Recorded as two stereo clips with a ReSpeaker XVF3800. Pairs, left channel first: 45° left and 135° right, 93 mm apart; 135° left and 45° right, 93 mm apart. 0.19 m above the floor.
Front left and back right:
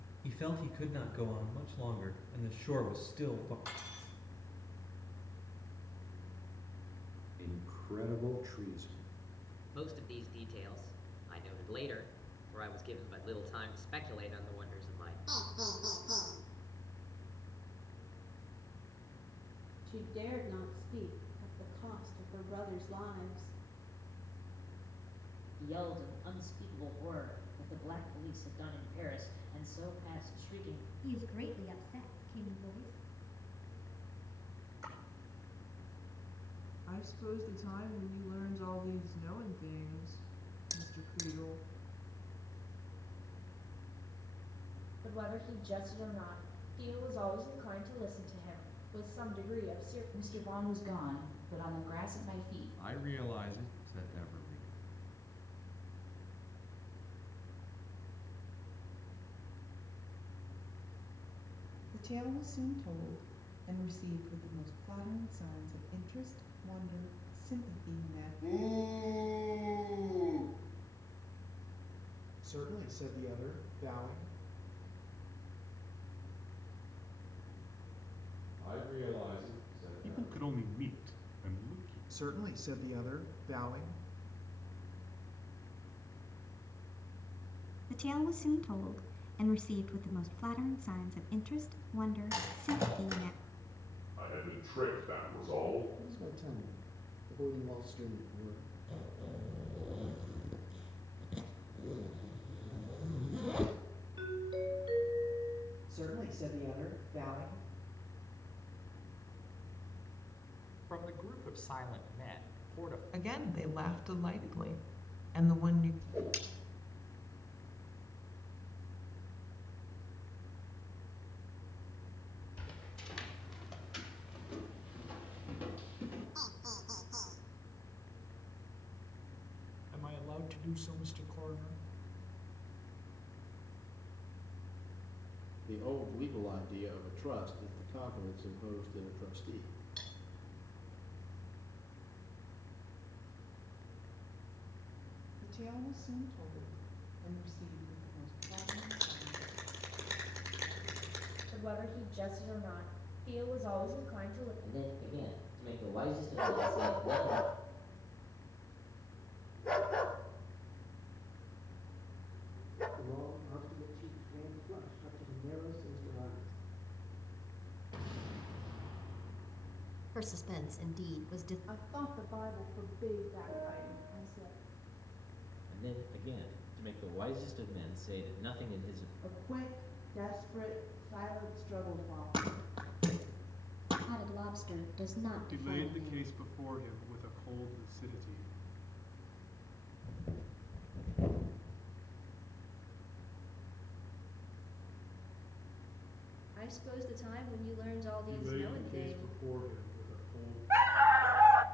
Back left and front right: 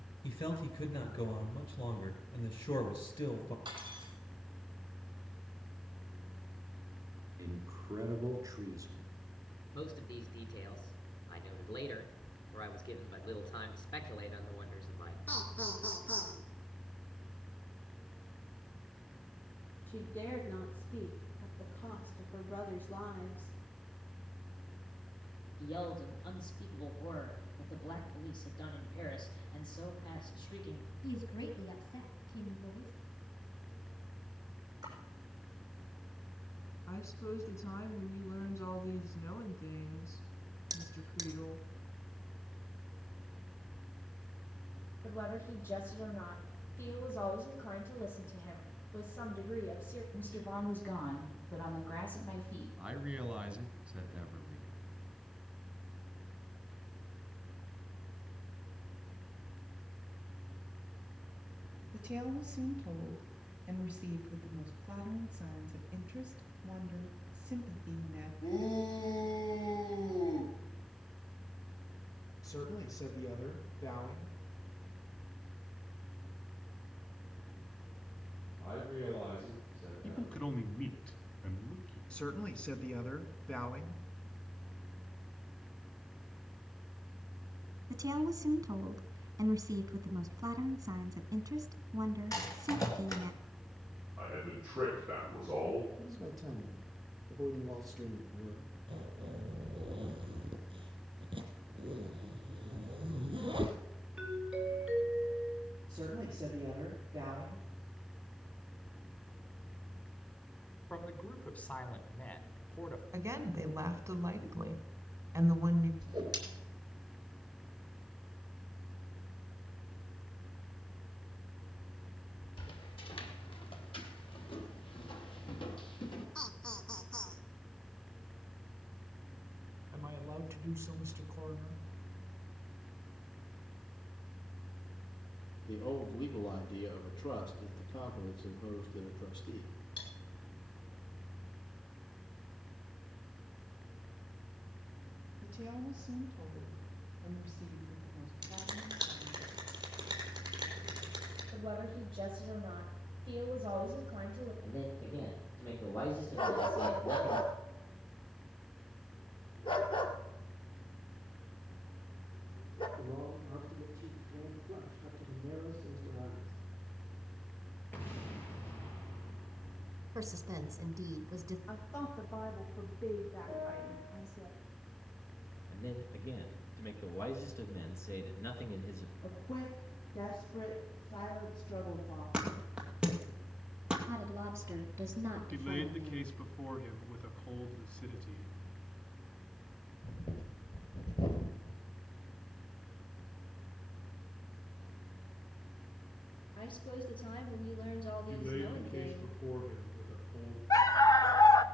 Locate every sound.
0.2 s a man speaking: 120° left, 3 m
3.6 s cutlery clinking: 75° right, 5 m
7.4 s a man speaking: 90° right, 2 m
9.7 s a man speaking: 130° left, 2.5 m
15.3 s laughter: 155° right, 3.5 m
19.9 s a woman speaking: 155° right, 6.5 m
25.6 s a man speaking: 165° left, 6 m
31.0 s a woman speaking: 115° left, 4 m
34.8 s a splash: 85° right, 6.5 m
36.9 s a woman speaking: 90° left, 1.8 m
40.7 s a bell: 90° right, 1.5 m
45.0 s a woman speaking: 165° right, 6.5 m
50.1 s a woman speaking: 155° right, 8.5 m
52.8 s a man speaking: 15° left, 1.6 m
61.9 s a woman speaking: 120° right, 3.5 m
68.4 s a shout: 120° left, 4 m
72.4 s a man speaking: straight behind, 4 m
78.6 s a man speaking: 155° right, 6.5 m
80.0 s a man speaking: 165° right, 1.5 m
82.1 s a man speaking: 150° right, 1.7 m
87.9 s a woman speaking: 30° right, 1.4 m
92.3 s a rattle: 175° left, 3 m
94.2 s a man speaking: 130° right, 10 m
96.0 s a man speaking: 135° right, 4.5 m
98.9 s a zipper: 60° right, 3 m
104.2 s a doorbell: 125° right, 3 m
105.9 s a man speaking: 100° right, 5 m
110.9 s a man speaking: 100° left, 1.2 m
113.1 s a woman speaking: 60° right, 1.6 m
116.0 s a whoosh: 80° right, 3.5 m
122.6 s footsteps: 120° left, 2.5 m; by 126.2 s 160° left, 3.5 m
126.3 s laughter: 150° right, 1.3 m
129.9 s a man speaking: 60° right, 1.6 m
135.7 s a man speaking: 165° left, 5 m
140.0 s cutlery clinking: 125° left, 4 m
145.4 s a woman speaking: 115° right, 7 m
148.4 s a finger snap: 85° right, 4 m
151.5 s a woman speaking: 75° right, 4 m
154.6 s a man speaking: 160° right, 10 m
156.4 s a dog barking: 125° left, 1.8 m
163.0 s a man speaking: 95° right, 6.5 m
167.9 s an explosion: 160° right, 4.5 m
170.2 s a woman speaking: 45° right, 1.2 m
171.7 s a woman speaking: 170° right, 9.5 m
173.5 s a piano: 160° right, 8 m
175.7 s a man speaking: 175° right, 2.5 m
179.2 s a woman speaking: 155° left, 3.5 m
182.3 s a thud: 125° right, 2.5 m
184.1 s a woman speaking: 105° right, 3.5 m
185.5 s a man speaking: 155° right, 1.6 m
190.0 s breathing: 115° left, 2.5 m
196.6 s a woman speaking: 140° left, 3 m
198.3 s a man speaking: 165° right, 3.5 m
200.7 s a dog barking: 170° left, 0.6 m